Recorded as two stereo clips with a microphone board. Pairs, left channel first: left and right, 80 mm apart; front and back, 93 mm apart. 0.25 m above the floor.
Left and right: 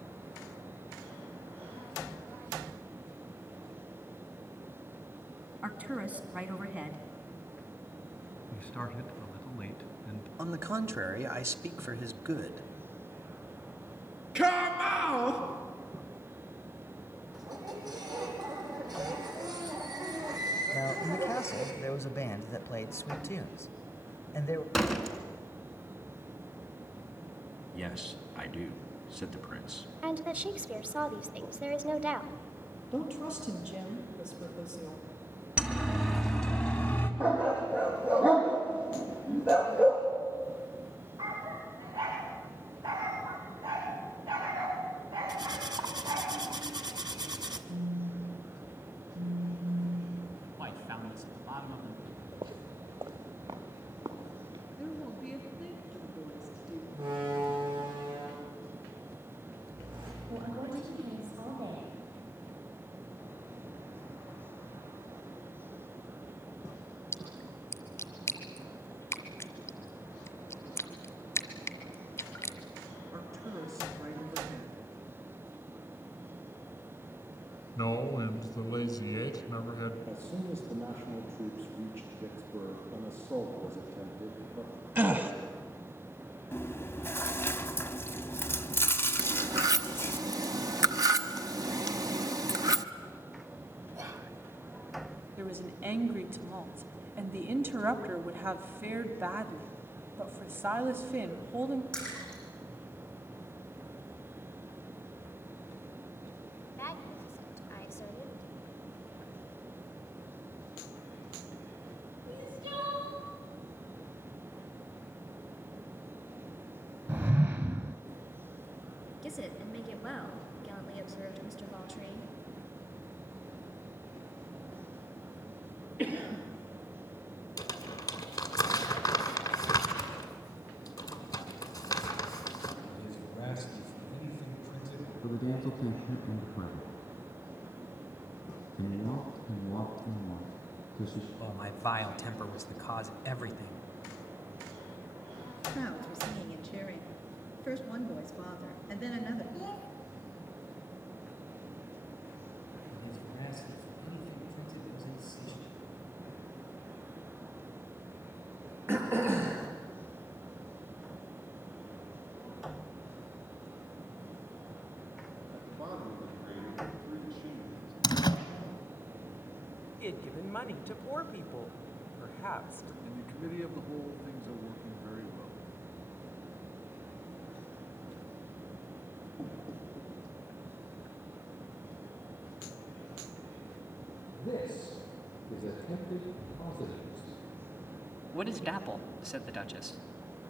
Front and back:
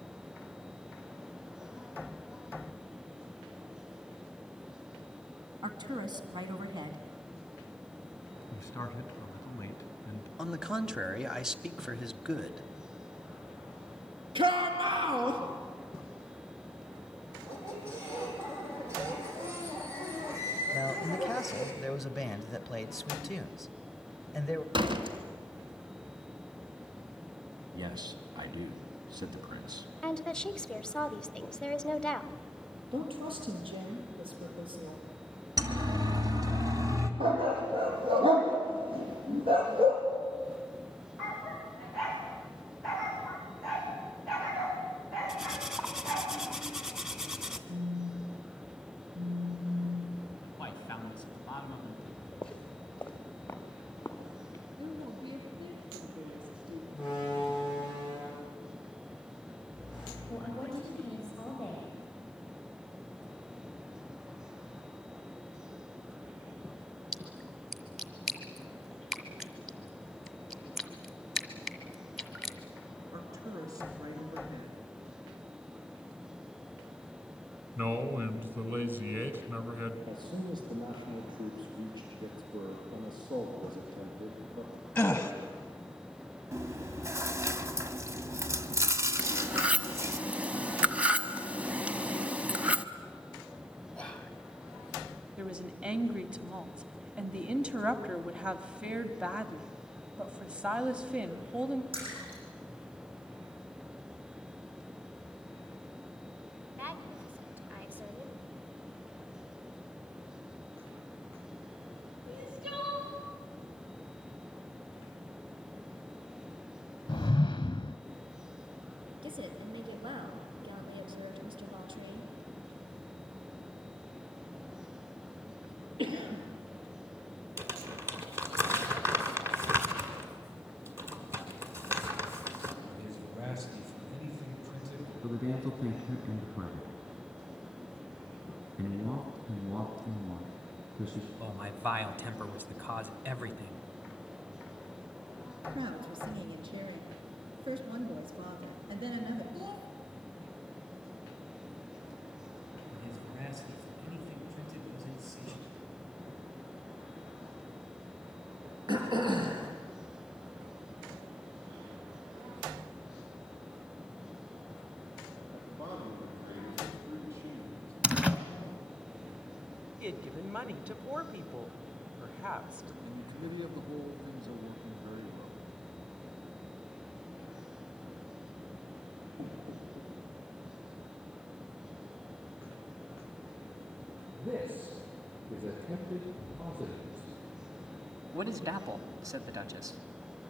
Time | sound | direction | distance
5.6 | a woman speaking | 160° right | 2.0 m
8.5 | a man speaking | 35° left | 1.1 m
10.4 | a man speaking | 100° right | 1.0 m
14.3 | a shout | 170° right | 3.5 m
17.3 | a squeak | 120° right | 5 m
20.7 | a man speaking | 95° left | 1.0 m
24.7 | a door slam | 175° left | 1.8 m
27.7 | a man speaking | 170° right | 1.8 m
30.0 | a woman speaking | 60° right | 1.0 m
32.9 | a woman speaking | 170° right | 5 m
35.6 | a siren | 165° right | 2 m
37.2 | a dog barking | 165° right | 5 m
41.2 | a dog barking | 90° right | 7.5 m
45.3 | cutlery clinking | 95° right | 1.5 m
47.7 | a phone buzzing | 95° right | 1.7 m
50.4 | a man speaking | 70° right | 2.5 m
52.0 | footsteps | 85° right | 2 m
54.8 | a woman speaking | 175° right | 3 m
56.9 | a door slam | 100° right | 8.5 m
60.3 | a woman speaking | 85° right | 6 m
67.1 | a splash | 90° left | 1.6 m
73.1 | a woman speaking | 135° right | 3 m
77.8 | a man speaking | 115° left | 1.9 m
80.1 | a man speaking | 145° right | 3.5 m
85.0 | a gasp | 55° right | 1.9 m
86.5 | chewing | 140° left | 0.9 m
89.2 | cutlery clinking | 110° right | 0.8 m
93.9 | whispering | 70° right | 1.6 m
95.4 | a woman speaking | 115° right | 1.2 m
101.9 | a splash | 170° left | 8.5 m
106.8 | a woman speaking | 125° left | 1.8 m
112.3 | crying | 100° right | 4.5 m
117.1 | a whoosh | 30° right | 0.7 m
119.2 | a woman speaking | straight behind | 3 m
126.0 | a cough | 160° right | 5 m
127.6 | crumpling | 125° left | 2 m
132.8 | a man speaking | 130° left | 9 m
135.2 | a man speaking | 110° left | 3 m
141.4 | a man speaking | 120° left | 1.6 m
145.7 | a woman speaking | 170° left | 3.5 m
149.5 | a child speaking | 165° left | 1.9 m
152.9 | a man speaking | 120° left | 6 m
158.9 | throat clearing | 145° right | 4 m
165.5 | a man speaking | 120° right | 7 m
168.0 | a door slam | 105° left | 1.5 m
170.0 | a woman speaking | 120° left | 1.2 m
173.0 | a man speaking | 150° right | 2 m
179.4 | knocking | 155° right | 4 m
184.4 | a man speaking | 110° left | 8.5 m
186.2 | an explosion | 90° right | 5.5 m
188.3 | a man speaking | 175° right | 1.6 m